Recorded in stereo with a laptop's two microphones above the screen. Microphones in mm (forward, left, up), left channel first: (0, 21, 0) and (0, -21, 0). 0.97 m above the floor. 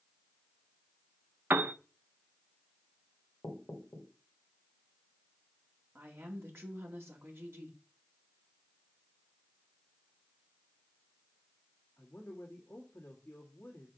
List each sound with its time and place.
1.5 s a piano: 60° right (ahead or behind), 0.5 m
3.4 s knocking: 75° left (ahead or behind), 1.4 m
6.0 s a woman speaking: 80° right, 1.9 m
12.0 s a man speaking: 55° left (ahead or behind), 1.8 m